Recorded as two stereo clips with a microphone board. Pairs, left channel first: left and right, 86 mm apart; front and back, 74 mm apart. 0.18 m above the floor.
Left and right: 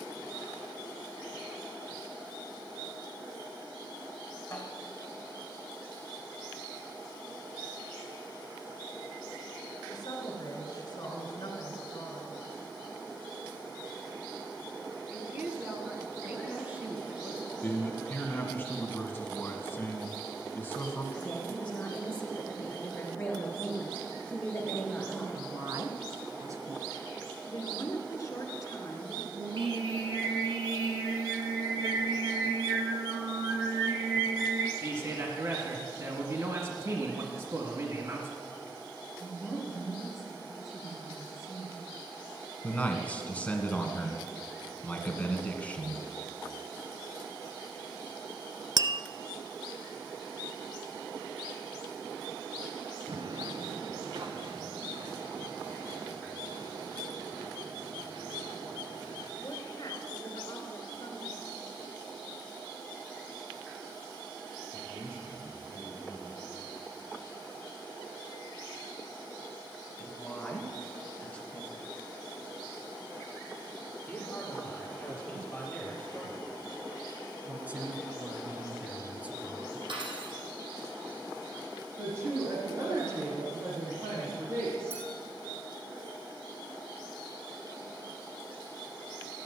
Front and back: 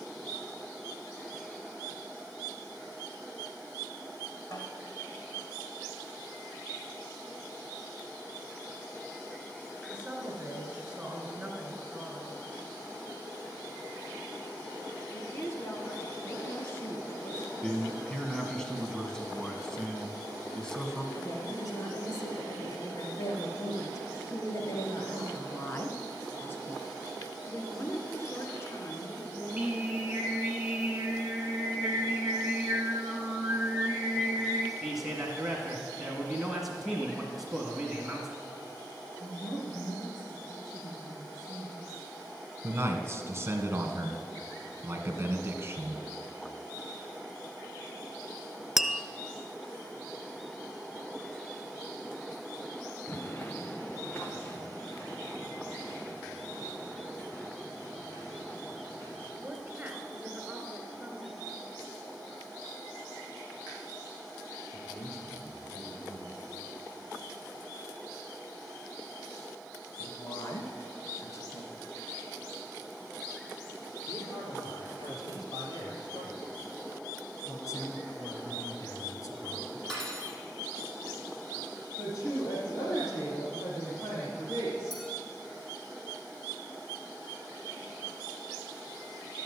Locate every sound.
4.5 s a snare drum: 35° left, 3 m
9.9 s a woman speaking: 110° left, 2 m
15.1 s a woman speaking: 25° right, 2 m
17.6 s a man speaking: 70° left, 1.5 m
21.1 s a woman speaking: 20° left, 3.5 m
25.3 s a woman speaking: 50° right, 1.8 m
27.4 s a woman speaking: 45° left, 2.5 m
29.4 s singing: 105° right, 1.6 m
34.8 s a man speaking: 95° right, 1.7 m
39.2 s a woman speaking: straight ahead, 4.5 m
42.6 s a man speaking: 155° left, 1.6 m
48.8 s tapping: 95° right, 0.5 m
53.1 s footsteps: 60° right, 0.8 m
59.4 s a woman speaking: 115° left, 2 m
64.7 s a man speaking: 25° right, 4 m
70.0 s a woman speaking: 20° left, 2.5 m
74.1 s a man speaking: 20° left, 4 m
77.5 s a man speaking: 20° right, 2 m
79.9 s cutlery clinking: 85° right, 4 m
82.0 s a woman speaking: 40° right, 6 m
84.9 s a clink: 25° right, 5 m